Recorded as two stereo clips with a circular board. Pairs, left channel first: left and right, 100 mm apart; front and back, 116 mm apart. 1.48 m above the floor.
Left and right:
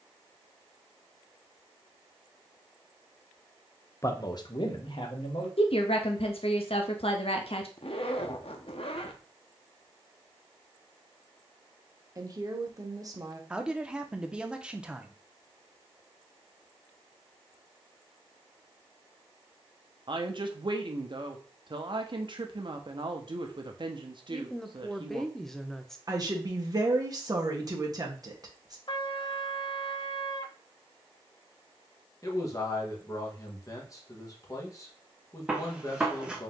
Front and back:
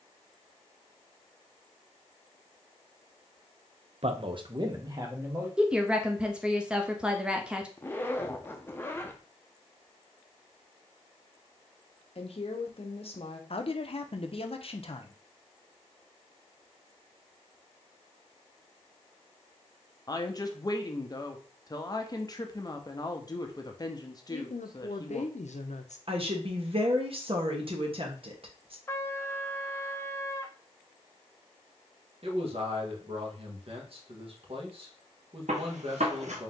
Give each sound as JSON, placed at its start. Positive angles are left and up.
{"t": 4.0, "sound": "a man speaking", "azimuth_deg": 150, "distance_m": 0.6}
{"t": 5.6, "sound": "a woman speaking", "azimuth_deg": 100, "distance_m": 0.6}
{"t": 7.8, "sound": "a zipper", "azimuth_deg": 70, "distance_m": 0.6}
{"t": 12.2, "sound": "a woman speaking", "azimuth_deg": -35, "distance_m": 0.8}
{"t": 13.5, "sound": "a man speaking", "azimuth_deg": -10, "distance_m": 0.6}
{"t": 20.1, "sound": "a woman speaking", "azimuth_deg": -55, "distance_m": 0.7}
{"t": 24.3, "sound": "a woman speaking", "azimuth_deg": 5, "distance_m": 0.6}
{"t": 26.1, "sound": "a woman speaking", "azimuth_deg": -140, "distance_m": 1.1}
{"t": 28.9, "sound": "a trumpet", "azimuth_deg": 65, "distance_m": 0.5}
{"t": 32.2, "sound": "a man speaking", "azimuth_deg": 145, "distance_m": 1.3}
{"t": 35.5, "sound": "a gunshot", "azimuth_deg": -170, "distance_m": 0.9}